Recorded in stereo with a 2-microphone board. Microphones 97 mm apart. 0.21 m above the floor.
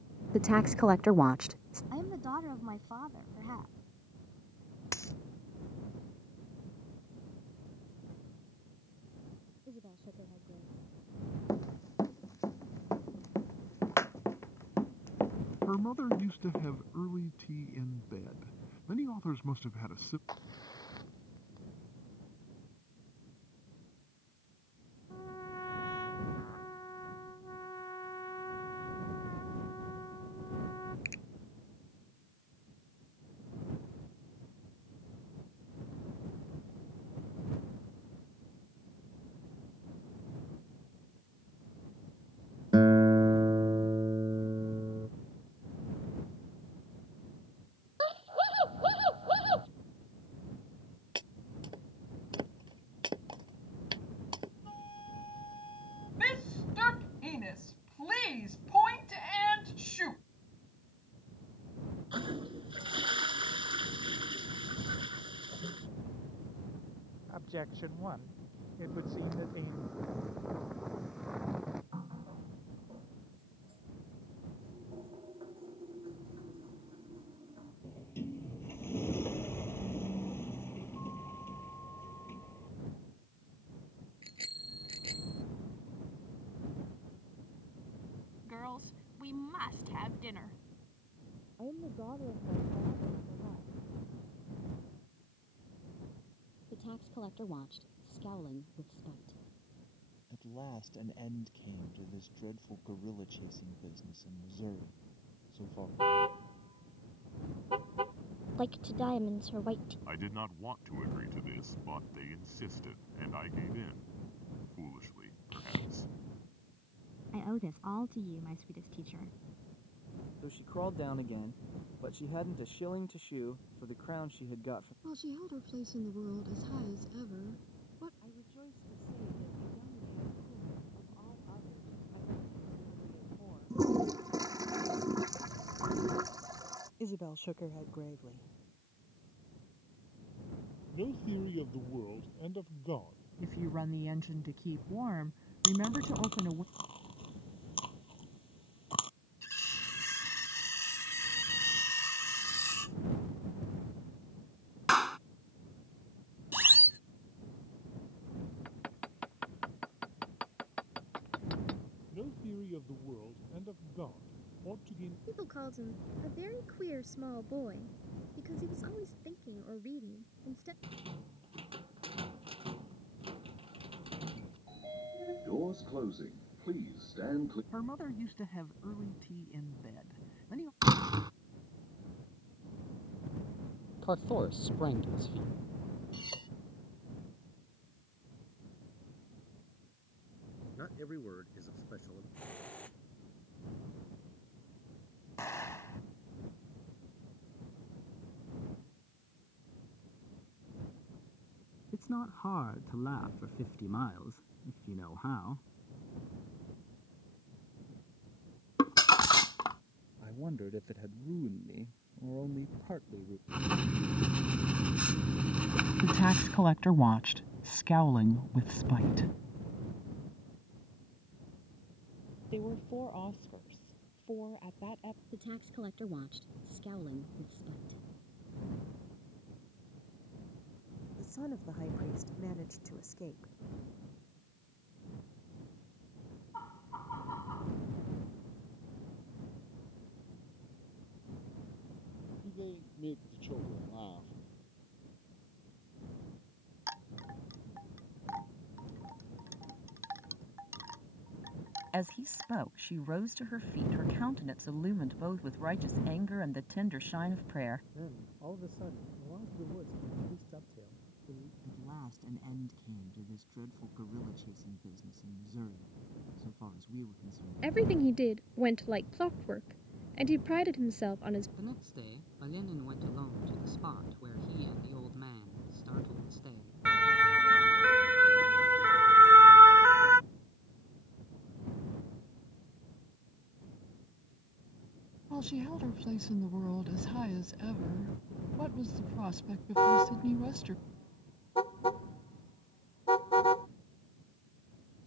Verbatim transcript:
The tax collector watched. I am the daughter of my father, perhaps. Isabel shook her head gravely. Her mother used to have early tea in bed. Many authors must have had a sip. Please point and shoot. Objection one. It would seem that Amy... Girls, we must have dinner. I am the daughter of my father, perhaps. The tax collector watched, scowling with spite. At last an end came to this dreadful gorilla chasing business in Missouri. So far. Like to diamonds her white teeth. I did not want to agree to this, but they insisted, and I gave in. Foolishly, perhaps. I owe this all to you, my sweetest teacher. So she crawled down again, but she hadn't a shilling to shew for the crown she had got from... Well, she held her place in the world as high as ever. What? I rejoice to say that the youngest of all others ever... Isabel shook her head gravely. No theory of the world and of God. If you run the engine to keep warm, remember to open a window. No theory of the world and of God ought to be... People called him a very queer small boy because he was always thinking or reading instead... Doors closing. Please stand clear. Her mother used to have early tea in bed. Many... Carthoris sprang to his feet. Not every word is of special importance. It's not hard to laugh for fifty miles, if you know how. I wondered if it had ruined me, or only partly ruined me. The tax collector watched, scowling with spite. There were four Oscars. Four at that ep- The tax collector watched, scowling with spite. The son of the high priest managed to escape. They make the children laugh. As he spoke, she rose to her feet, her countenance illumined both with righteous anger and the tender shine of prayer. Then, all of a sudden, along through the woods came two stubtail. At last, an end came to this dreadful gorilla chasing business in Missouri, so far as we were concerned. Everything he did went like clockwork, and he prided himself on his... The next day, Olenin went alone to the spot where he and the old man startled the stag. While she held her place in the world as high as ever, what was the prospect before Sydney Wester?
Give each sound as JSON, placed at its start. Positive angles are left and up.
{"t": 0.3, "sound": "a woman speaking", "side_deg": -10}
{"t": 1.9, "sound": "a woman speaking", "side_deg": -45}
{"t": 4.9, "sound": "a dropped coin", "side_deg": 30}
{"t": 9.7, "sound": "a woman speaking", "side_deg": -60}
{"t": 11.5, "sound": "running footsteps", "side_deg": 35}
{"t": 15.7, "sound": "a man speaking", "side_deg": 20}
{"t": 20.3, "sound": "a crack", "side_deg": 40}
{"t": 25.1, "sound": "a trumpet", "side_deg": 40}
{"t": 31.1, "sound": "a finger snap", "side_deg": 30}
{"t": 42.7, "sound": "a guitar", "side_deg": -50}
{"t": 48.0, "sound": "a scream", "side_deg": -80}
{"t": 51.1, "sound": "chopping", "side_deg": -55}
{"t": 54.6, "sound": "a flute", "side_deg": 65}
{"t": 56.2, "sound": "a shout", "side_deg": 10}
{"t": 62.1, "sound": "a toilet flushing", "side_deg": -60}
{"t": 67.3, "sound": "a man speaking", "side_deg": -45}
{"t": 68.8, "sound": "snoring", "side_deg": -5}
{"t": 71.9, "sound": "a running tap", "side_deg": -65}
{"t": 77.8, "sound": "a sliding door", "side_deg": 25}
{"t": 84.2, "sound": "a bicycle bell", "side_deg": -70}
{"t": 88.5, "sound": "a woman speaking", "side_deg": -15}
{"t": 91.6, "sound": "a woman speaking", "side_deg": -25}
{"t": 96.7, "sound": "a woman speaking", "side_deg": 70}
{"t": 100.3, "sound": "a man speaking", "side_deg": 50}
{"t": 106.0, "sound": "a car horn", "side_deg": -75}
{"t": 108.6, "sound": "a woman speaking", "side_deg": -10}
{"t": 110.1, "sound": "a man speaking", "side_deg": -30}
{"t": 115.5, "sound": "a whoosh", "side_deg": 85}
{"t": 117.3, "sound": "a woman speaking", "side_deg": -15}
{"t": 120.4, "sound": "a man speaking", "side_deg": 65}
{"t": 125.0, "sound": "a woman speaking", "side_deg": -50}
{"t": 128.2, "sound": "a woman speaking", "side_deg": 60}
{"t": 133.7, "sound": "a toilet flushing", "side_deg": -40}
{"t": 137.0, "sound": "a woman speaking", "side_deg": 25}
{"t": 140.9, "sound": "a man speaking", "side_deg": 65}
{"t": 143.4, "sound": "a woman speaking", "side_deg": -35}
{"t": 145.6, "sound": "chewing", "side_deg": 70}
{"t": 149.4, "sound": "cutlery clinking", "side_deg": 30}
{"t": 154.9, "sound": "a clap", "side_deg": -5}
{"t": 156.5, "sound": "a siren", "side_deg": -20}
{"t": 158.7, "sound": "hammering", "side_deg": 10}
{"t": 162.1, "sound": "a man speaking", "side_deg": -5}
{"t": 165.3, "sound": "a woman speaking", "side_deg": -35}
{"t": 170.8, "sound": "a rattle", "side_deg": -70}
{"t": 174.7, "sound": "a sliding door", "side_deg": -45}
{"t": 177.7, "sound": "a man speaking", "side_deg": 20}
{"t": 180.8, "sound": "a door slam", "side_deg": -45}
{"t": 184.0, "sound": "a man speaking", "side_deg": 60}
{"t": 186.1, "sound": "cutlery clinking", "side_deg": 50}
{"t": 190.8, "sound": "a man speaking", "side_deg": 30}
{"t": 192.3, "sound": "a hiss", "side_deg": 15}
{"t": 195.4, "sound": "an explosion", "side_deg": 30}
{"t": 201.9, "sound": "a man speaking", "side_deg": 25}
{"t": 208.8, "sound": "crumpling", "side_deg": 45}
{"t": 210.2, "sound": "a man speaking", "side_deg": -40}
{"t": 213.5, "sound": "writing", "side_deg": -15}
{"t": 216.0, "sound": "a woman speaking", "side_deg": 15}
{"t": 222.5, "sound": "a woman speaking", "side_deg": 70}
{"t": 225.3, "sound": "a woman speaking", "side_deg": -65}
{"t": 231.2, "sound": "a woman speaking", "side_deg": 30}
{"t": 236.5, "sound": "laughter", "side_deg": 30}
{"t": 242.4, "sound": "a man speaking", "side_deg": 65}
{"t": 246.9, "sound": "a chime", "side_deg": -25}
{"t": 251.9, "sound": "a woman speaking", "side_deg": -20}
{"t": 257.9, "sound": "a man speaking", "side_deg": -60}
{"t": 261.6, "sound": "a man speaking", "side_deg": -45}
{"t": 267.6, "sound": "a woman speaking", "side_deg": -10}
{"t": 271.6, "sound": "a man speaking", "side_deg": -55}
{"t": 276.9, "sound": "a siren", "side_deg": -15}
{"t": 285.3, "sound": "a woman speaking", "side_deg": -10}
{"t": 289.8, "sound": "a car horn", "side_deg": 75}